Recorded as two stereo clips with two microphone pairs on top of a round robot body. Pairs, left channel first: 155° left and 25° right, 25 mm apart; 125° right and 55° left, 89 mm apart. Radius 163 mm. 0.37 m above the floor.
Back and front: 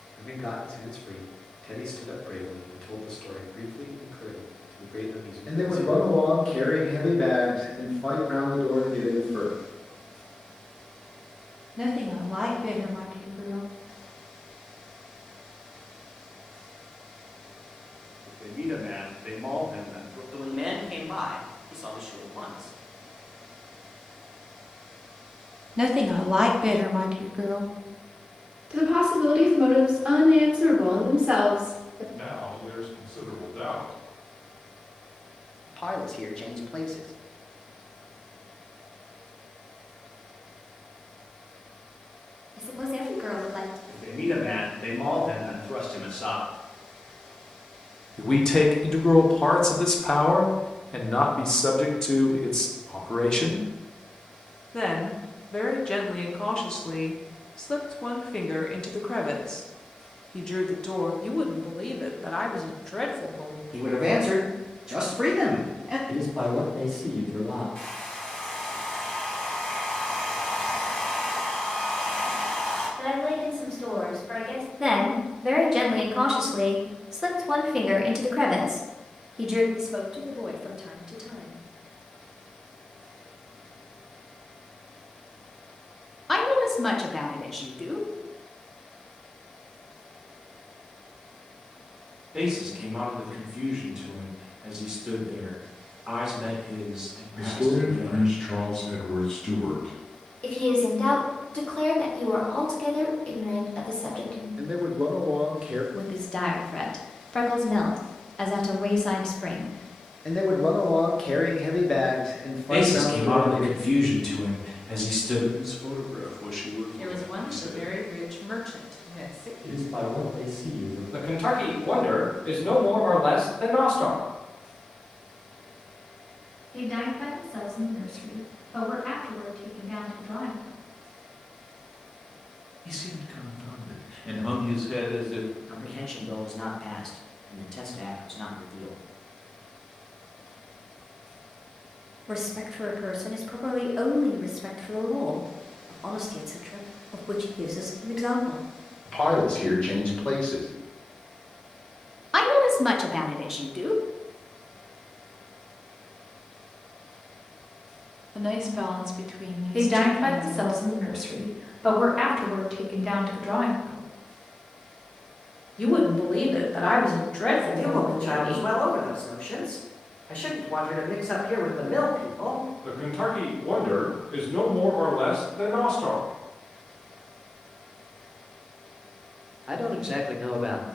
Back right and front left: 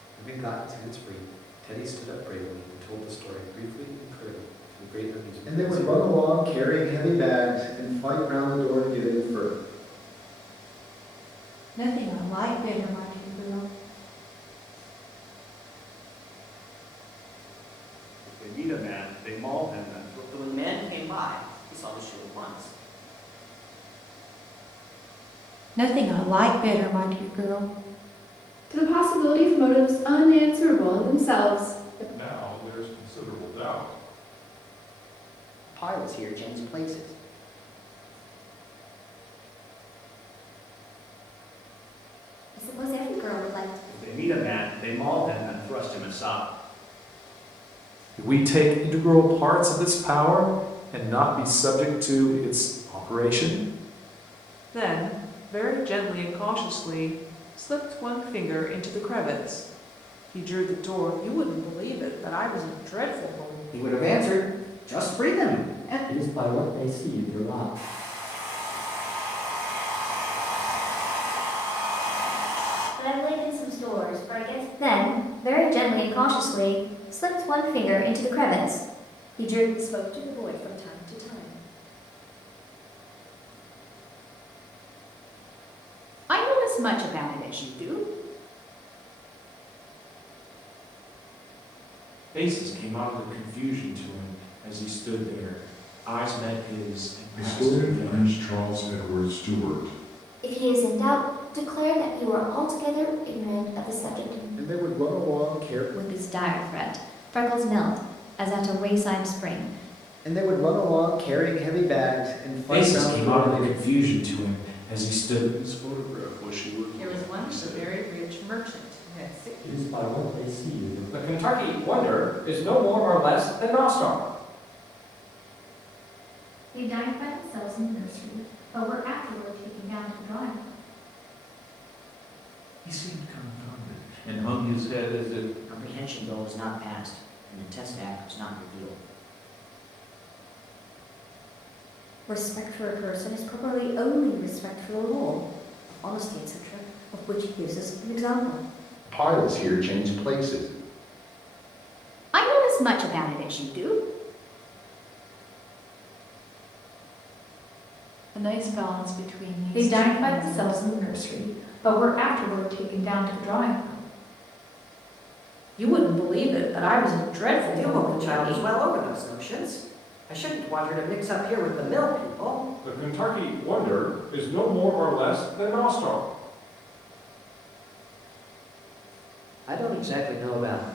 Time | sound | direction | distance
0.2 | a man speaking | 135° left | 1.7 m
5.5 | a man speaking | 130° left | 1.3 m
11.8 | a woman speaking | 90° right | 1.0 m
18.3 | a man speaking | 10° right | 1.0 m
20.3 | a man speaking | 45° left | 1.2 m
25.8 | a woman speaking | 20° left | 0.8 m
28.7 | a woman speaking | 60° right | 1.5 m
32.1 | a man speaking | 150° right | 1.9 m
35.7 | a man speaking | straight behind | 0.9 m
42.6 | a woman speaking | 85° right | 1.1 m
43.9 | a man speaking | 160° left | 1.6 m
48.2 | a man speaking | 105° left | 1.0 m
54.7 | a woman speaking | 160° left | 1.0 m
61.2 | a woman speaking | 150° right | 0.8 m
63.7 | a man speaking | 75° right | 1.0 m
66.1 | a man speaking | 115° right | 1.7 m
67.8 | a hair dryer | 110° left | 2 m
73.0 | a woman speaking | 150° right | 2 m
74.8 | a woman speaking | 90° right | 1.2 m
79.7 | a woman speaking | 80° right | 1.0 m
86.3 | a woman speaking | 85° left | 1.0 m
92.3 | a man speaking | 35° left | 1.4 m
97.4 | a man speaking | 150° right | 1.4 m
100.4 | a woman speaking | 175° left | 1.4 m
104.6 | a man speaking | 20° left | 1.0 m
105.9 | a woman speaking | 140° left | 1.0 m
110.2 | a man speaking | 135° left | 1.0 m
112.7 | a man speaking | 145° right | 1.8 m
115.5 | a man speaking | 90° left | 1.0 m
117.0 | a woman speaking | 95° left | 0.9 m
119.6 | a man speaking | 110° right | 2 m
121.1 | a man speaking | 170° left | 1.9 m
126.7 | a woman speaking | 105° left | 1.8 m
132.8 | a man speaking | 155° right | 1.3 m
135.7 | a man speaking | 105° left | 1.1 m
142.3 | a woman speaking | 100° right | 1.0 m
149.1 | a man speaking | 145° left | 1.6 m
152.3 | a woman speaking | 55° left | 0.8 m
158.3 | a woman speaking | 30° left | 1.0 m
159.7 | a woman speaking | 125° right | 1.5 m
165.8 | a woman speaking | 130° left | 1.5 m
167.6 | a man speaking | 140° left | 1.8 m
172.8 | a man speaking | 155° right | 1.8 m
179.7 | a man speaking | 35° left | 1.0 m